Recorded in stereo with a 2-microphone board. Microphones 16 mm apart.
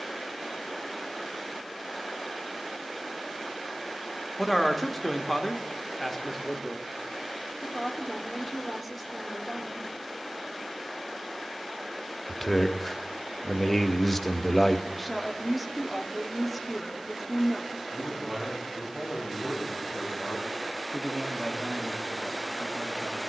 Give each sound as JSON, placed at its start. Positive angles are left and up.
{"t": 4.4, "sound": "a man speaking", "side_deg": 5, "distance_m": 1.0}
{"t": 7.6, "sound": "a woman speaking", "side_deg": -10, "distance_m": 1.7}
{"t": 12.3, "sound": "a man speaking", "side_deg": 10, "distance_m": 0.9}
{"t": 14.9, "sound": "a woman speaking", "side_deg": 0, "distance_m": 1.5}
{"t": 17.9, "sound": "a man speaking", "side_deg": -15, "distance_m": 6.5}
{"t": 20.9, "sound": "a man speaking", "side_deg": 50, "distance_m": 1.3}